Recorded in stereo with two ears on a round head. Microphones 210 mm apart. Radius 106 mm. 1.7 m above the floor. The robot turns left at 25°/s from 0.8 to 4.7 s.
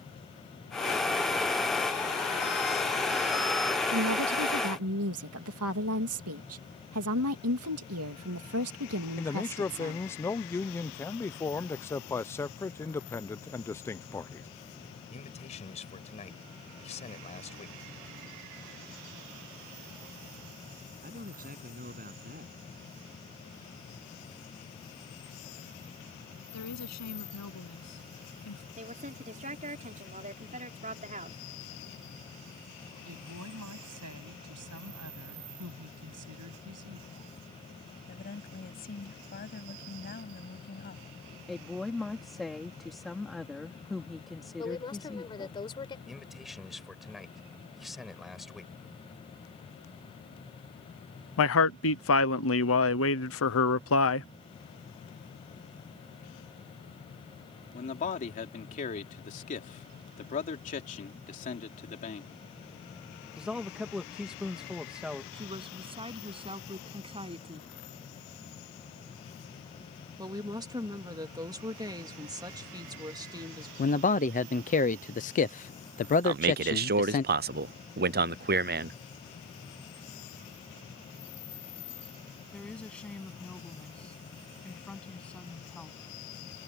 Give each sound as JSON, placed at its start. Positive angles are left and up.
{"t": 3.9, "sound": "a woman speaking", "side_deg": -85}
{"t": 9.2, "sound": "a man speaking", "side_deg": 10}
{"t": 15.1, "sound": "a man speaking", "side_deg": 30}
{"t": 21.0, "sound": "a man speaking", "side_deg": -35}
{"t": 26.5, "sound": "a woman speaking", "side_deg": 90}
{"t": 28.8, "sound": "a woman speaking", "side_deg": -30}
{"t": 33.1, "sound": "a woman speaking", "side_deg": -70}
{"t": 38.1, "sound": "a woman speaking", "side_deg": 40}
{"t": 41.5, "sound": "a woman speaking", "side_deg": 0}
{"t": 44.6, "sound": "a woman speaking", "side_deg": 20}
{"t": 46.1, "sound": "a man speaking", "side_deg": 0}
{"t": 51.4, "sound": "a man speaking", "side_deg": 65}
{"t": 57.7, "sound": "a man speaking", "side_deg": 30}
{"t": 63.4, "sound": "a man speaking", "side_deg": -5}
{"t": 65.3, "sound": "a woman speaking", "side_deg": -25}
{"t": 70.2, "sound": "a woman speaking", "side_deg": -20}
{"t": 73.8, "sound": "a man speaking", "side_deg": 35}
{"t": 76.2, "sound": "a man speaking", "side_deg": -45}
{"t": 82.5, "sound": "a woman speaking", "side_deg": 5}